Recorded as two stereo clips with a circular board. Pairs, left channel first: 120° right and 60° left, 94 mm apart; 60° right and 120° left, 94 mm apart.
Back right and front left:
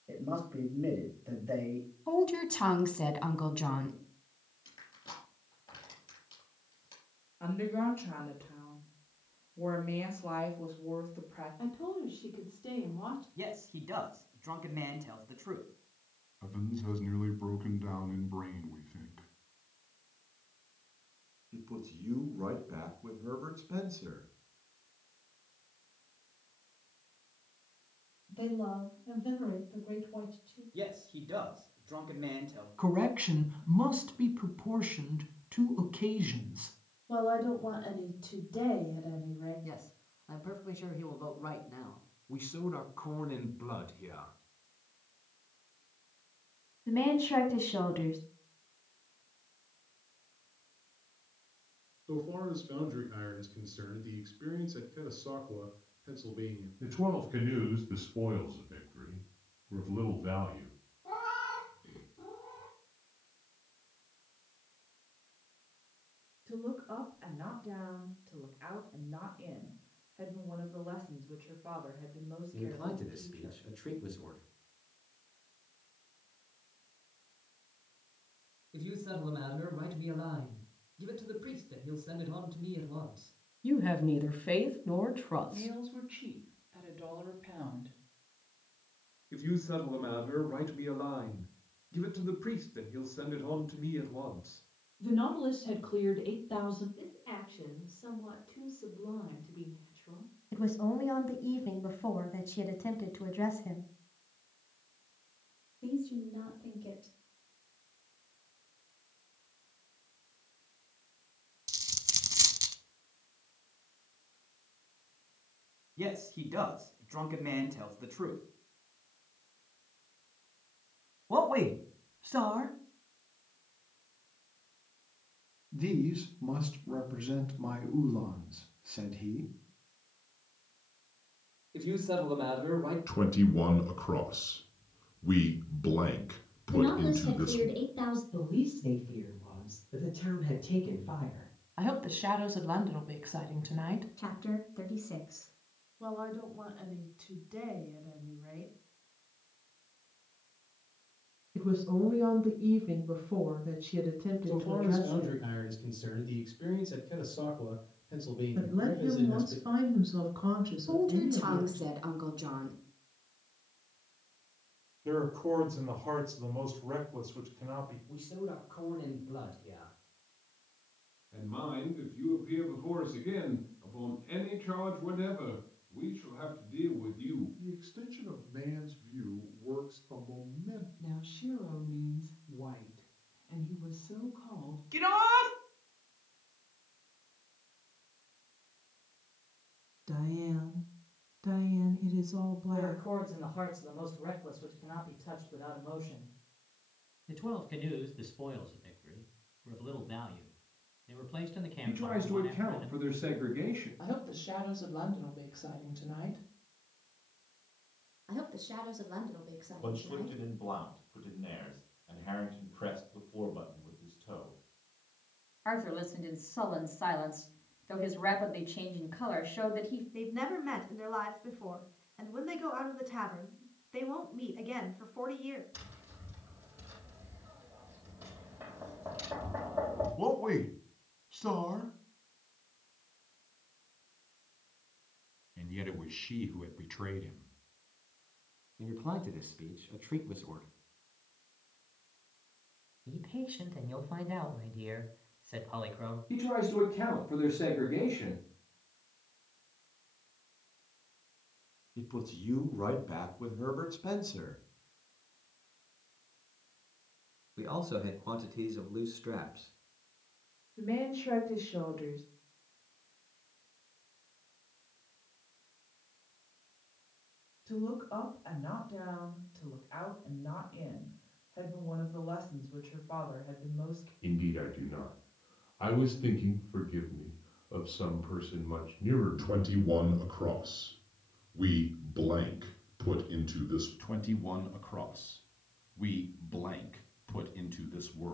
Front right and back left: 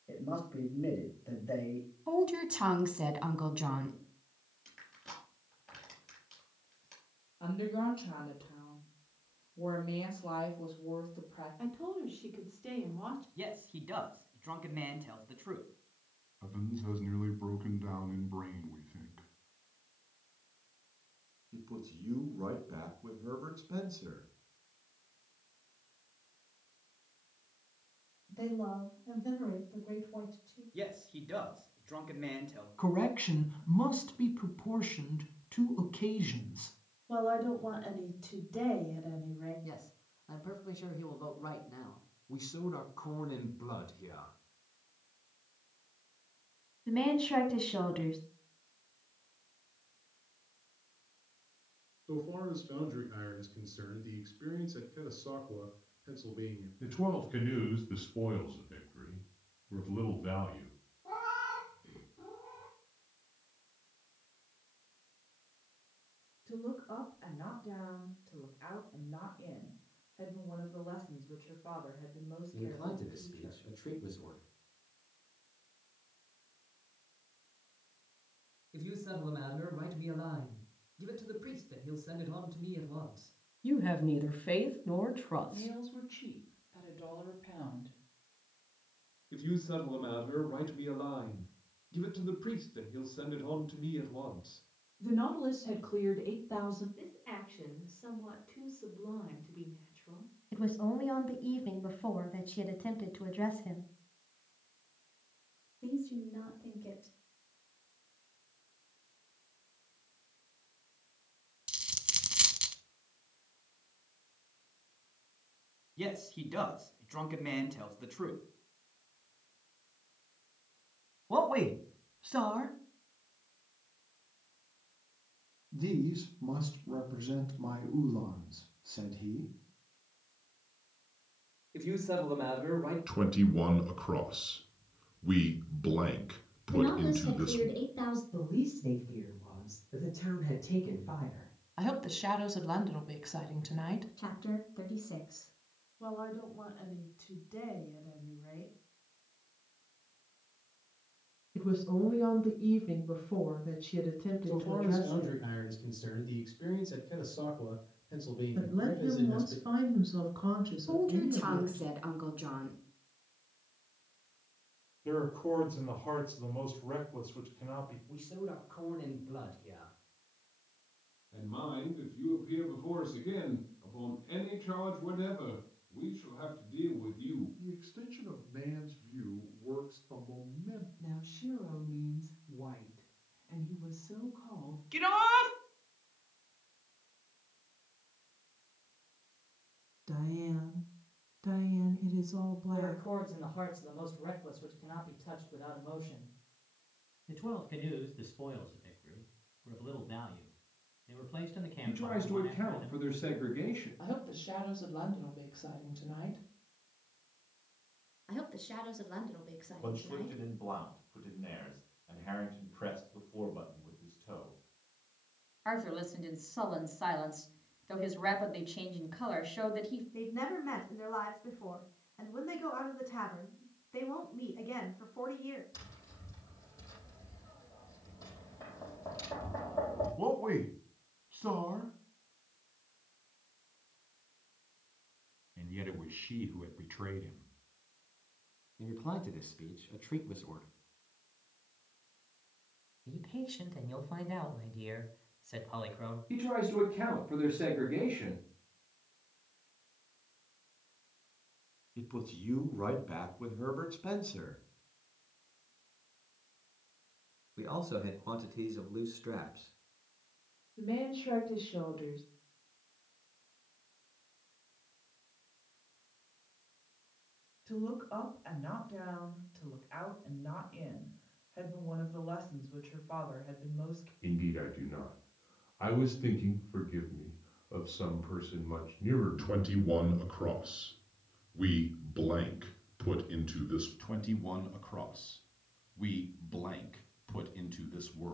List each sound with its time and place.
0.1 s a man speaking: straight ahead, 4.5 m
2.1 s a woman speaking: straight behind, 1.1 m
4.7 s crushing: 145° right, 4.5 m
7.4 s a woman speaking: 60° right, 3.5 m
11.6 s a woman speaking: 155° right, 4.5 m
13.4 s a man speaking: 70° left, 1.1 m
16.4 s a man speaking: 170° left, 1.3 m
21.5 s a man speaking: 100° left, 1.7 m
28.3 s a woman speaking: 115° right, 5 m
30.7 s a man speaking: 35° left, 3 m
32.8 s a man speaking: 5° right, 1.3 m
37.1 s a woman speaking: 145° right, 5 m
39.6 s a man speaking: 80° right, 1.4 m
42.3 s a man speaking: 65° right, 1.3 m
46.9 s a woman speaking: 130° right, 1.1 m
52.1 s a man speaking: 90° left, 2.5 m
56.8 s a man speaking: 15° left, 2 m
61.0 s a cat meowing: 105° right, 4 m
66.5 s a woman speaking: 10° right, 3.5 m
72.5 s a man speaking: 40° right, 2.5 m
78.7 s a man speaking: 80° left, 3.5 m
83.6 s a woman speaking: 85° right, 1.0 m
85.5 s a woman speaking: 15° right, 3.5 m
89.3 s a man speaking: 65° right, 2 m
95.0 s a woman speaking: 115° right, 5 m
97.0 s a woman speaking: 140° right, 4.5 m
100.5 s a woman speaking: 110° right, 1.1 m
105.8 s a woman speaking: 120° right, 4.5 m
111.7 s a dropped coin: 45° left, 0.5 m
116.0 s a man speaking: 35° left, 1.4 m
121.3 s a man speaking: 65° left, 1.0 m
125.7 s a man speaking: 140° left, 1.7 m
131.7 s a man speaking: 65° left, 3.5 m
133.1 s a man speaking: 160° right, 1.5 m
136.7 s a woman speaking: 100° right, 3.5 m
138.3 s a woman speaking: 115° right, 5.5 m
141.8 s a woman speaking: 40° left, 1.3 m
144.2 s a woman speaking: 80° right, 2.0 m
146.0 s a woman speaking: 15° right, 2 m
151.6 s a woman speaking: 5° left, 1.7 m
154.5 s a man speaking: 95° right, 4.5 m
158.6 s a woman speaking: 90° left, 2.5 m
160.9 s a woman speaking: 55° left, 2 m
165.1 s a man speaking: 5° left, 4 m
168.1 s a man speaking: 140° right, 5 m
171.3 s a man speaking: 55° right, 2.5 m
177.6 s a man speaking: 60° left, 2.5 m
181.0 s a woman speaking: 120° right, 4.5 m
184.9 s a shout: 35° left, 1.8 m
190.1 s a woman speaking: 90° left, 1.5 m
192.7 s a man speaking: 80° right, 3 m
197.3 s a man speaking: 50° right, 1.3 m
201.9 s a man speaking: 5° right, 4 m
204.0 s a woman speaking: 85° right, 4 m
208.3 s a woman speaking: 20° left, 2.5 m
209.8 s a man speaking: 125° right, 5 m
215.7 s a woman speaking: 155° right, 1.7 m
220.1 s a woman speaking: 20° right, 1.4 m
225.7 s tapping: 10° right, 4.5 m
230.2 s a man speaking: 140° left, 1.3 m
235.6 s a man speaking: 160° left, 1.1 m
238.8 s a man speaking: straight ahead, 1.2 m
243.1 s a man speaking: 20° left, 1.4 m
246.3 s a man speaking: 170° right, 3 m
252.0 s a man speaking: 130° right, 1.8 m
257.6 s a man speaking: 85° left, 1.4 m
260.8 s a woman speaking: 65° right, 3.5 m
267.7 s a woman speaking: 145° right, 5 m
274.2 s a man speaking: 115° right, 4 m
279.4 s a man speaking: 45° left, 2.5 m
284.0 s a man speaking: 110° right, 1.4 m